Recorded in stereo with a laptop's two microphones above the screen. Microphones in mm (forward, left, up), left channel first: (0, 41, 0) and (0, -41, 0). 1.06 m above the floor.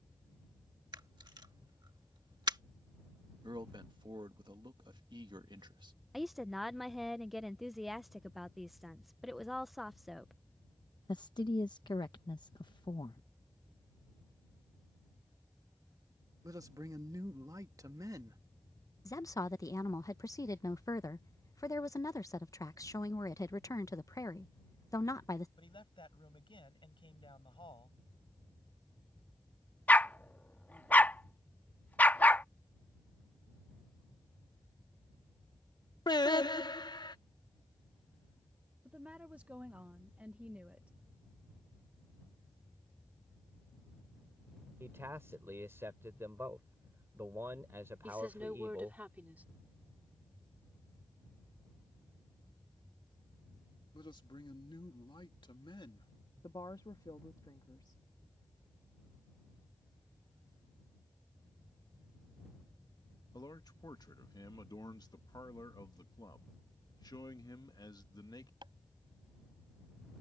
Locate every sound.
0.9 s a camera shutter: 60° right (ahead or behind)
3.4 s a man speaking: 65° right (ahead or behind)
6.1 s a woman speaking: centre (ahead or behind)
11.1 s a woman speaking: 65° left (ahead or behind)
16.4 s a man speaking: 45° right (ahead or behind)
19.1 s a woman speaking: 45° left (ahead or behind)
25.6 s a man speaking: 85° left
29.9 s a dog barking: 20° left (ahead or behind)
36.1 s singing: 60° left (ahead or behind)
38.9 s a woman speaking: 15° right (ahead or behind)
44.8 s a man speaking: 30° right (ahead or behind)
48.0 s a woman speaking: 20° right (ahead or behind)
53.9 s a man speaking: 70° left (ahead or behind)
56.4 s a woman speaking: 55° left (ahead or behind)
63.3 s a man speaking: 55° left (ahead or behind)
68.6 s chopping: 80° right